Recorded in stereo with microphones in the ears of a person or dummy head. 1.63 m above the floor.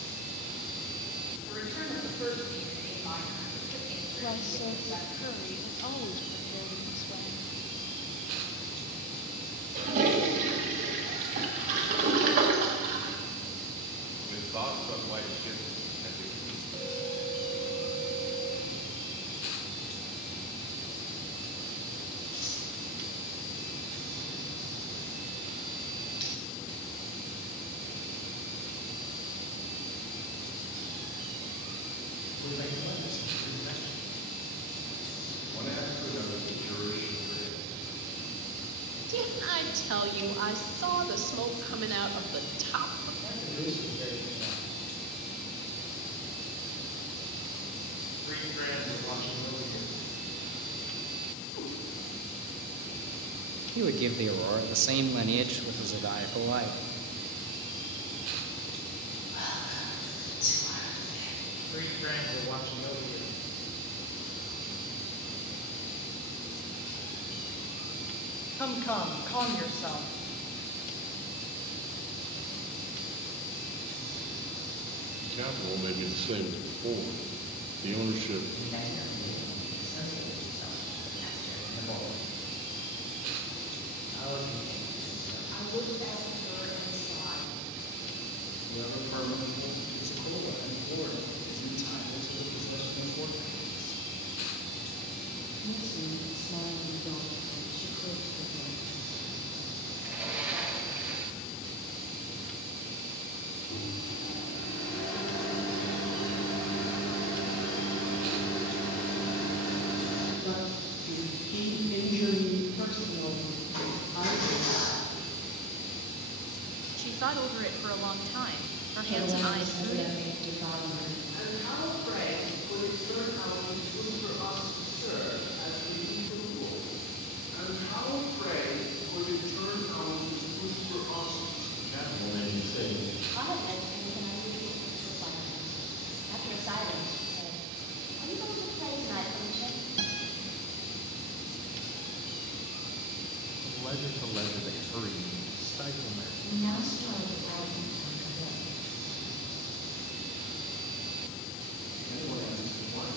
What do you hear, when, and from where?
1.5 s a woman speaking: 10° left (ahead or behind), 2.5 m
4.2 s a woman speaking: 40° left (ahead or behind), 0.5 m
9.8 s a toilet flushing: 40° right (ahead or behind), 1.1 m
14.3 s a man speaking: 15° right (ahead or behind), 1.5 m
16.7 s a phone ringing: 20° right (ahead or behind), 2 m
22.3 s scissors: 45° left (ahead or behind), 3 m
26.2 s cutlery clinking: 25° left (ahead or behind), 0.7 m
32.3 s a man speaking: 85° left, 3 m
35.5 s a man speaking: 15° left (ahead or behind), 3 m
39.1 s a woman speaking: 70° right (ahead or behind), 0.7 m
43.2 s a man speaking: 5° right (ahead or behind), 3.5 m
48.2 s a man speaking: 55° left (ahead or behind), 4 m
51.5 s a cat meowing: 35° left (ahead or behind), 1.5 m
53.8 s a man speaking: 65° right (ahead or behind), 0.5 m
59.3 s whispering: 70° left (ahead or behind), 2.5 m
61.7 s a man speaking: 45° left (ahead or behind), 0.9 m
68.6 s a woman speaking: 10° left (ahead or behind), 0.7 m
75.2 s a man speaking: 30° right (ahead or behind), 0.7 m
78.5 s a man speaking: 45° left (ahead or behind), 3 m
84.1 s a man speaking: 45° left (ahead or behind), 4 m
85.5 s a woman speaking: 35° left (ahead or behind), 2.5 m
88.7 s a man speaking: 60° left (ahead or behind), 1.5 m
95.6 s a woman speaking: 20° left (ahead or behind), 0.9 m
100.0 s a sliding door: 10° right (ahead or behind), 0.8 m
103.7 s a microwave: 70° left (ahead or behind), 2.5 m
110.4 s a woman speaking: 55° left (ahead or behind), 2.5 m
113.6 s crushing: 70° left (ahead or behind), 4 m
117.0 s a woman speaking: 70° right (ahead or behind), 0.6 m
119.0 s a woman speaking: 30° right (ahead or behind), 2 m
121.3 s a man speaking: 65° left (ahead or behind), 1.4 m
127.5 s a man speaking: 80° left, 3.5 m
131.8 s a man speaking: 85° left, 2.5 m
133.3 s a woman speaking: 15° right (ahead or behind), 1.9 m
140.0 s a guitar: 20° right (ahead or behind), 0.9 m
143.6 s a man speaking: 10° left (ahead or behind), 0.7 m
146.4 s a woman speaking: 35° left (ahead or behind), 3.5 m
152.0 s a man speaking: 70° left (ahead or behind), 4 m